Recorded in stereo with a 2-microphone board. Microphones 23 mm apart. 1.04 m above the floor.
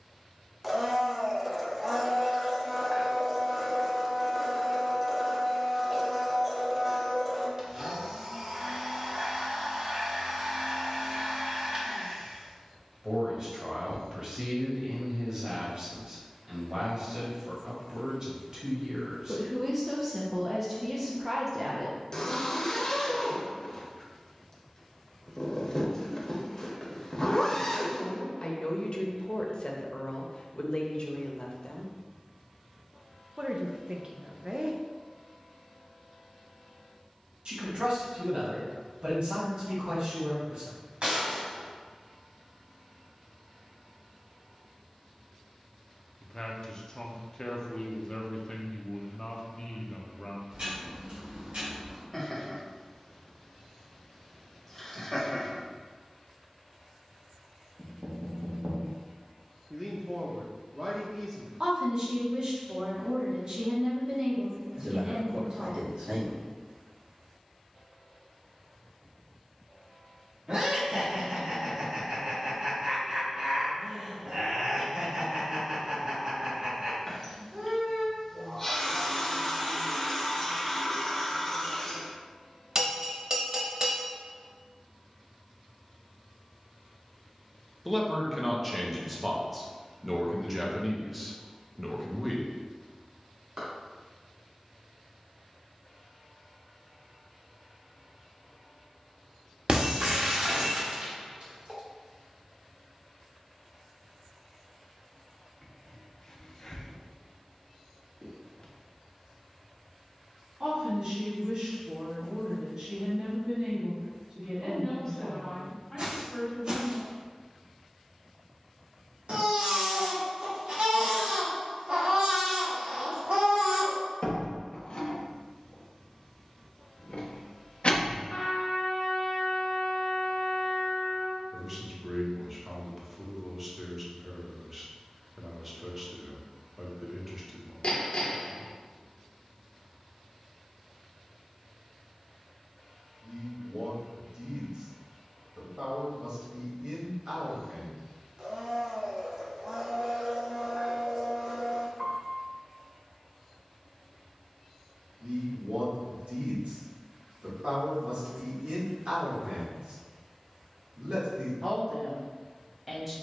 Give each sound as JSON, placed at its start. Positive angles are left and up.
{"t": 0.6, "sound": "a blender", "side_deg": -10, "distance_m": 0.5}
{"t": 7.6, "sound": "a blender", "side_deg": -35, "distance_m": 0.7}
{"t": 13.0, "sound": "a man speaking", "side_deg": -30, "distance_m": 1.2}
{"t": 19.3, "sound": "a woman speaking", "side_deg": -5, "distance_m": 0.5}
{"t": 22.1, "sound": "a zipper", "side_deg": 30, "distance_m": 0.8}
{"t": 28.0, "sound": "a woman speaking", "side_deg": 50, "distance_m": 0.7}
{"t": 33.4, "sound": "a woman speaking", "side_deg": -45, "distance_m": 0.5}
{"t": 37.5, "sound": "a man speaking", "side_deg": -55, "distance_m": 1.6}
{"t": 41.0, "sound": "a gunshot", "side_deg": -70, "distance_m": 1.9}
{"t": 46.2, "sound": "a man speaking", "side_deg": 35, "distance_m": 0.7}
{"t": 50.5, "sound": "ticking", "side_deg": -80, "distance_m": 1.8}
{"t": 52.1, "sound": "laughter", "side_deg": 5, "distance_m": 1.3}
{"t": 57.8, "sound": "knocking", "side_deg": -65, "distance_m": 0.9}
{"t": 59.7, "sound": "a man speaking", "side_deg": -20, "distance_m": 0.5}
{"t": 61.6, "sound": "a woman speaking", "side_deg": -40, "distance_m": 1.1}
{"t": 64.8, "sound": "a man speaking", "side_deg": -70, "distance_m": 1.7}
{"t": 70.5, "sound": "laughter", "side_deg": -45, "distance_m": 1.9}
{"t": 77.1, "sound": "a running tap", "side_deg": 10, "distance_m": 1.1}
{"t": 82.8, "sound": "a bell", "side_deg": -35, "distance_m": 0.9}
{"t": 87.8, "sound": "a man speaking", "side_deg": -5, "distance_m": 0.8}
{"t": 93.6, "sound": "a clap", "side_deg": -45, "distance_m": 1.9}
{"t": 99.7, "sound": "breaking glass", "side_deg": -45, "distance_m": 0.9}
{"t": 101.4, "sound": "a splash", "side_deg": -65, "distance_m": 1.4}
{"t": 105.6, "sound": "a crack", "side_deg": 25, "distance_m": 0.9}
{"t": 108.2, "sound": "a zipper", "side_deg": -80, "distance_m": 1.9}
{"t": 110.6, "sound": "a woman speaking", "side_deg": -40, "distance_m": 1.8}
{"t": 114.6, "sound": "a woman speaking", "side_deg": 20, "distance_m": 1.7}
{"t": 116.0, "sound": "footsteps", "side_deg": -55, "distance_m": 1.8}
{"t": 119.3, "sound": "a baby crying", "side_deg": -70, "distance_m": 1.3}
{"t": 124.2, "sound": "a door slam", "side_deg": 60, "distance_m": 0.9}
{"t": 128.3, "sound": "a trumpet", "side_deg": 55, "distance_m": 1.5}
{"t": 131.5, "sound": "a man speaking", "side_deg": -15, "distance_m": 0.9}
{"t": 137.8, "sound": "hammering", "side_deg": 60, "distance_m": 0.9}
{"t": 143.2, "sound": "a man speaking", "side_deg": -40, "distance_m": 1.4}
{"t": 148.4, "sound": "a blender", "side_deg": -40, "distance_m": 0.9}
{"t": 152.0, "sound": "a piano", "side_deg": -15, "distance_m": 0.8}
{"t": 155.2, "sound": "a man speaking", "side_deg": -70, "distance_m": 1.4}
{"t": 161.6, "sound": "a woman speaking", "side_deg": -10, "distance_m": 1.3}